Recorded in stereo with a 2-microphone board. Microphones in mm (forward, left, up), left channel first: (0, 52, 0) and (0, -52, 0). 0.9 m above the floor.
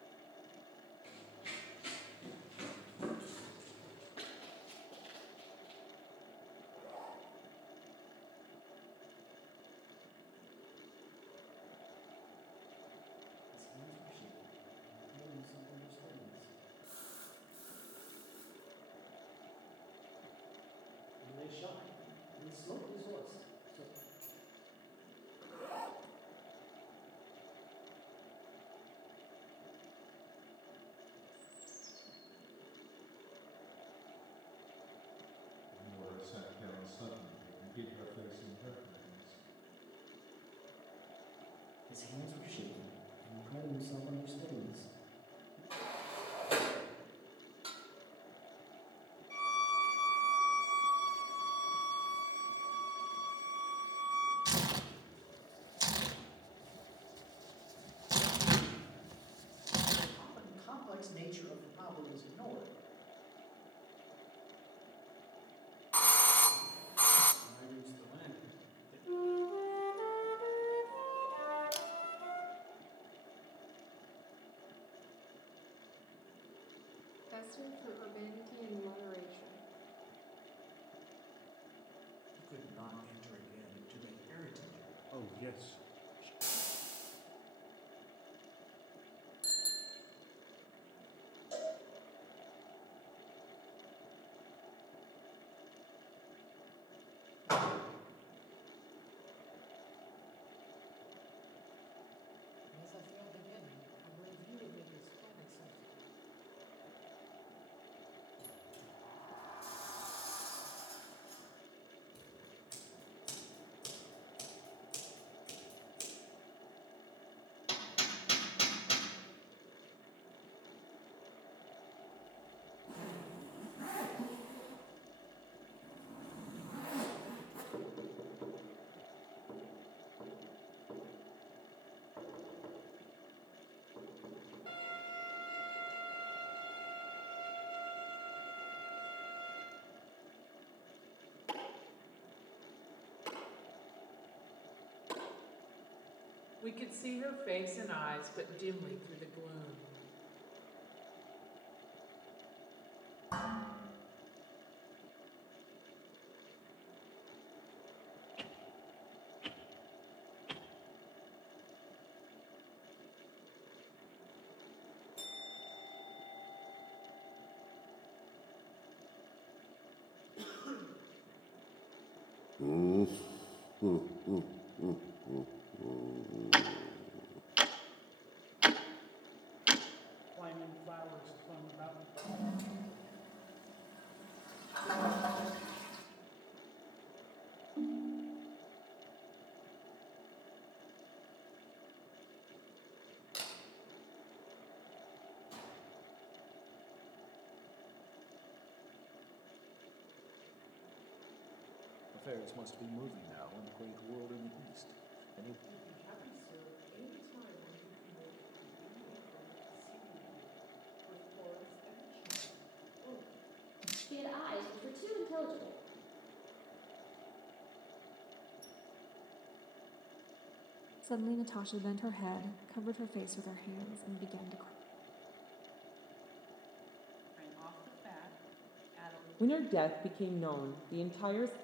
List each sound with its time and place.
1.0 s running footsteps: 80° left, 8 m; by 4.1 s 70° left (ahead or behind), 9 m
4.2 s running footsteps: 85° left, 10 m
6.6 s a zipper: 45° left (ahead or behind), 10 m
13.5 s a man speaking: 85° left, 6.5 m
16.8 s a splash: 65° left (ahead or behind), 5 m
21.2 s a man speaking: 70° left (ahead or behind), 2.5 m
23.9 s a bicycle bell: 75° left (ahead or behind), 6.5 m
25.4 s a zipper: 20° left (ahead or behind), 1.4 m
31.3 s a bird: 45° left (ahead or behind), 5 m
35.7 s a man speaking: 60° left (ahead or behind), 7.5 m
41.9 s a man speaking: 80° left, 6.5 m
45.7 s a sliding door: 75° left (ahead or behind), 4.5 m
47.6 s dishes clattering: 75° right (ahead or behind), 1.8 m
49.3 s a violin: 30° left (ahead or behind), 3.5 m
54.5 s tearing paper: 40° right (ahead or behind), 1.0 m
60.2 s a man speaking: 45° left (ahead or behind), 5 m
65.9 s a doorbell: 15° left (ahead or behind), 0.7 m
67.4 s a man speaking: 80° left, 4.5 m
69.1 s a flute: 85° left, 1.8 m
71.7 s a camera shutter: 80° left, 0.9 m
77.3 s a woman speaking: 50° left (ahead or behind), 2 m
82.4 s a man speaking: 5° left (ahead or behind), 3.5 m
85.1 s a man speaking: 60° left (ahead or behind), 1.4 m
86.4 s frying: 25° left (ahead or behind), 2.5 m
89.4 s a bicycle bell: 45° left (ahead or behind), 2 m
91.5 s a cowbell: 75° left (ahead or behind), 5 m
97.5 s a door slam: 30° left (ahead or behind), 4 m
102.7 s a man speaking: 30° left (ahead or behind), 3.5 m
108.4 s a sliding door: 80° left, 2.5 m
112.2 s scissors: 50° left (ahead or behind), 5.5 m
117.7 s hammering: 80° left, 2 m
122.1 s a zipper: 55° left (ahead or behind), 8 m
127.7 s knocking: 20° left (ahead or behind), 4.5 m
134.7 s a violin: 60° left (ahead or behind), 3 m
141.5 s chopping: 35° left (ahead or behind), 8 m
146.6 s a woman speaking: 20° left (ahead or behind), 3 m
153.3 s dishes clattering: 40° left (ahead or behind), 6.5 m
158.4 s a whoosh: centre (ahead or behind), 1.0 m
165.2 s a bell: 85° left, 3 m
170.4 s a cough: 65° left (ahead or behind), 3.5 m
172.6 s laughter: 50° left (ahead or behind), 0.5 m
176.5 s ticking: 10° right (ahead or behind), 0.6 m
180.4 s a man speaking: 20° left (ahead or behind), 3 m
182.2 s a toilet flushing: 50° left (ahead or behind), 2 m
187.8 s a ringtone: 35° right (ahead or behind), 0.9 m
193.3 s a camera shutter: 70° left (ahead or behind), 3 m
195.5 s a gunshot: 65° left (ahead or behind), 4 m
202.1 s a man speaking: 30° right (ahead or behind), 1.0 m
205.7 s a woman speaking: 80° left, 3.5 m
212.2 s dripping: 10° left (ahead or behind), 0.6 m
214.1 s a woman speaking: 60° left (ahead or behind), 2 m
218.6 s a squeak: 60° right (ahead or behind), 2.5 m
221.0 s a woman speaking: 50° left (ahead or behind), 0.7 m
227.4 s a woman speaking: centre (ahead or behind), 2.0 m
229.4 s a woman speaking: 60° left (ahead or behind), 0.5 m